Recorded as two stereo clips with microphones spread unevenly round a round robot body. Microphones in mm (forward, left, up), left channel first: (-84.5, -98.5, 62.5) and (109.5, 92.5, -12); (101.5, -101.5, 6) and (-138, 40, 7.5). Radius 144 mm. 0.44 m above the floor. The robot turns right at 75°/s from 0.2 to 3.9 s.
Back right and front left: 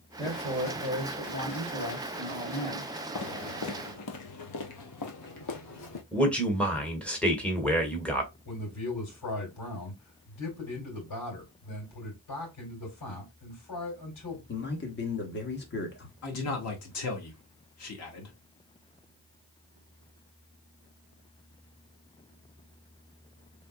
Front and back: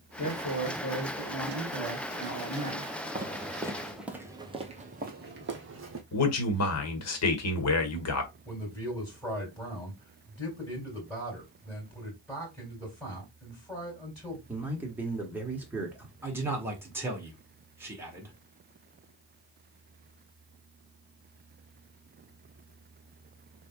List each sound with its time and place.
0.2 s a man speaking: 40° right, 2.5 m; by 2.9 s 165° left, 2.5 m
3.1 s footsteps: 155° right, 1.1 m; by 6.0 s 165° right, 1.6 m
6.1 s a man speaking: 40° right, 1.6 m
8.4 s a man speaking: 115° right, 3 m
14.5 s a man speaking: 135° right, 1.3 m
16.2 s a man speaking: 130° right, 1.7 m